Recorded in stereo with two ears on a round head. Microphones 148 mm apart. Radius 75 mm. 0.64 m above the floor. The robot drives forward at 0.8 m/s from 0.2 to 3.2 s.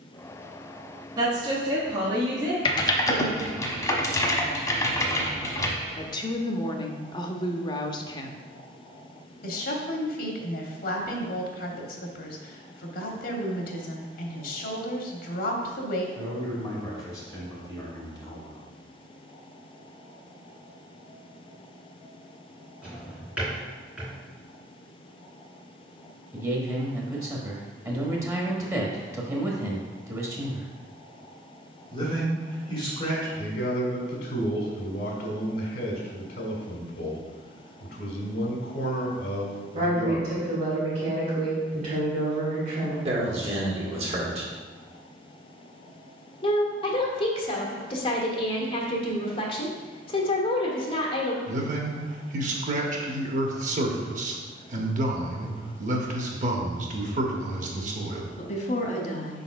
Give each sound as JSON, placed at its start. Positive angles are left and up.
{"t": 1.2, "sound": "a woman speaking", "side_deg": -25, "distance_m": 1.2}
{"t": 2.6, "sound": "typing on a keyboard", "side_deg": 30, "distance_m": 0.7}
{"t": 6.0, "sound": "a woman speaking", "side_deg": 25, "distance_m": 0.6}
{"t": 9.4, "sound": "a woman speaking", "side_deg": 60, "distance_m": 1.2}
{"t": 16.1, "sound": "a man speaking", "side_deg": 20, "distance_m": 2.5}
{"t": 22.8, "sound": "a drawer", "side_deg": -10, "distance_m": 3.0}
{"t": 26.3, "sound": "a man speaking", "side_deg": -20, "distance_m": 1.1}
{"t": 31.9, "sound": "a man speaking", "side_deg": 30, "distance_m": 1.9}
{"t": 33.4, "sound": "a man speaking", "side_deg": 65, "distance_m": 1.7}
{"t": 39.7, "sound": "a woman speaking", "side_deg": -40, "distance_m": 3.0}
{"t": 43.0, "sound": "a man speaking", "side_deg": -40, "distance_m": 1.8}
{"t": 46.4, "sound": "a woman speaking", "side_deg": 35, "distance_m": 1.5}
{"t": 51.5, "sound": "a man speaking", "side_deg": -50, "distance_m": 1.1}
{"t": 58.4, "sound": "a woman speaking", "side_deg": 45, "distance_m": 0.9}